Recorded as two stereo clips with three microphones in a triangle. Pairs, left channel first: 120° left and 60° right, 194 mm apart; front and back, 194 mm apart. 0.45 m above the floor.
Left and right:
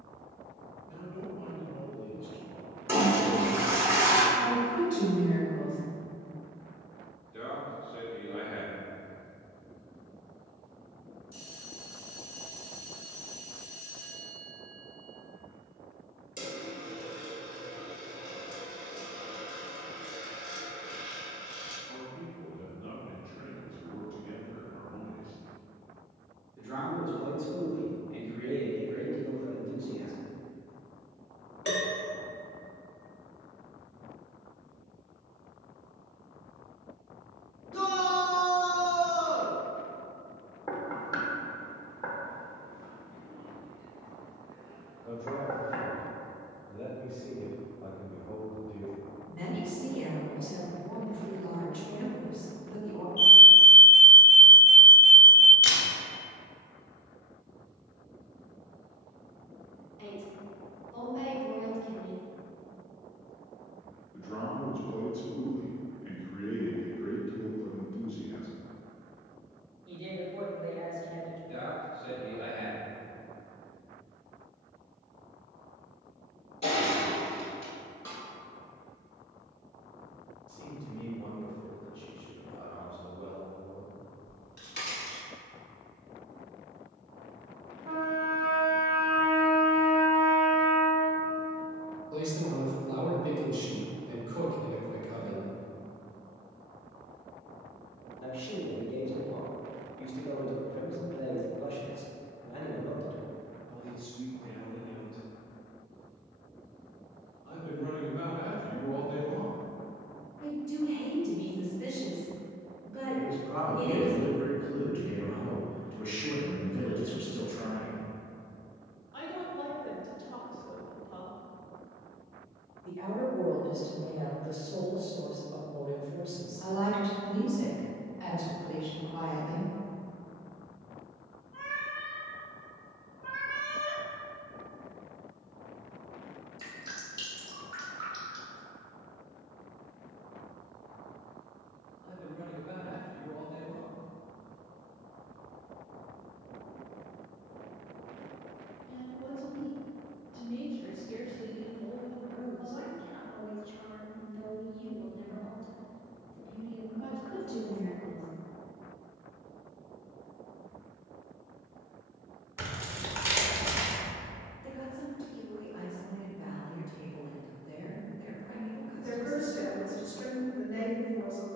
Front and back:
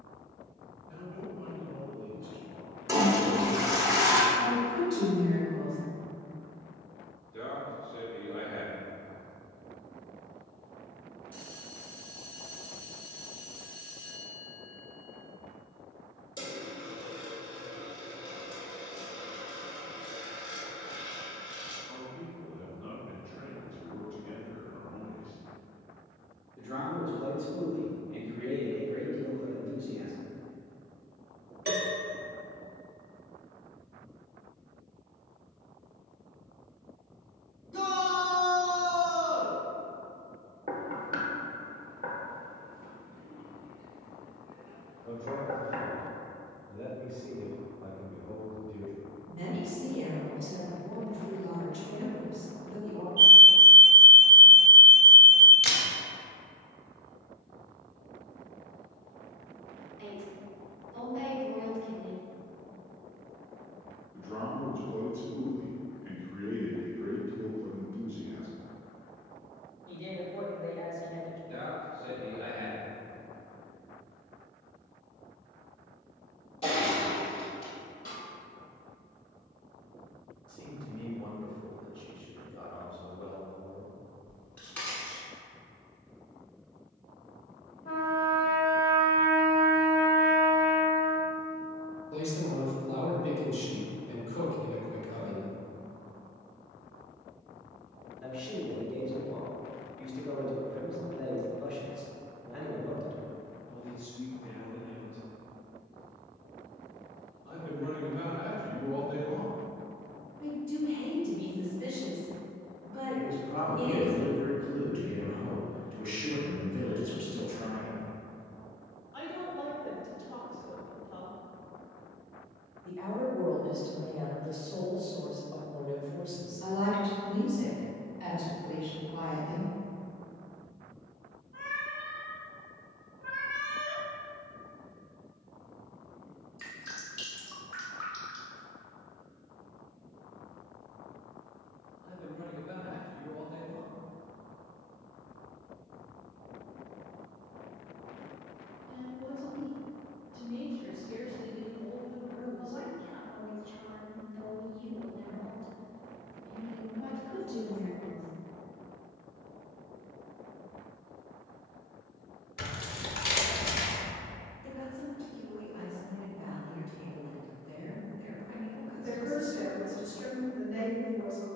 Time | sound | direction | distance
0.9 | a man speaking | 95° left | 1.9 m
2.9 | a toilet flushing | 120° right | 0.6 m
4.3 | a woman speaking | 90° left | 1.8 m
7.3 | a man speaking | 45° left | 0.8 m
11.3 | a bell | 80° left | 1.4 m
16.4 | a dropped coin | 70° left | 1.9 m
21.9 | a man speaking | 80° left | 1.7 m
26.6 | a man speaking | 25° left | 1.7 m
31.6 | a piano | 145° left | 0.8 m
37.7 | a shout | 70° left | 2.0 m
40.7 | knocking | 175° right | 0.6 m
45.0 | a man speaking | 75° left | 2.0 m
49.3 | a woman speaking | 160° right | 1.2 m
53.2 | a fire alarm | 65° right | 1.7 m
55.6 | a camera shutter | 40° right | 0.6 m
60.0 | a woman speaking | 175° left | 1.3 m
64.1 | a man speaking | 115° left | 1.2 m
69.9 | a man speaking | 50° right | 0.9 m
71.5 | a man speaking | 125° left | 1.5 m
76.6 | crushing | 60° left | 1.5 m
78.0 | a snare drum | 40° left | 1.2 m
80.5 | a man speaking | 30° right | 0.9 m
84.2 | a crack | 80° left | 1.5 m
87.8 | a trumpet | 20° right | 0.8 m
92.1 | a man speaking | 10° right | 0.8 m
98.2 | a man speaking | 95° left | 0.8 m
103.7 | a man speaking | 55° left | 1.8 m
107.5 | a man speaking | 90° left | 1.6 m
110.4 | a woman speaking | 25° left | 1.7 m
113.1 | a man speaking | 40° left | 1.8 m
119.1 | a woman speaking | 65° left | 0.9 m
122.8 | a woman speaking | 75° right | 1.0 m
126.6 | a woman speaking | 45° left | 1.8 m
131.5 | a cat meowing | 155° left | 0.9 m
136.6 | dripping | 100° right | 1.1 m
142.0 | a man speaking | 50° left | 1.3 m
148.8 | a woman speaking | 30° left | 1.7 m
152.6 | a woman speaking | 75° right | 1.3 m
157.0 | a woman speaking | 150° left | 1.0 m
162.6 | tearing paper | 15° left | 0.6 m
164.6 | a woman speaking | 50° left | 1.6 m
169.0 | a woman speaking | 45° left | 2.0 m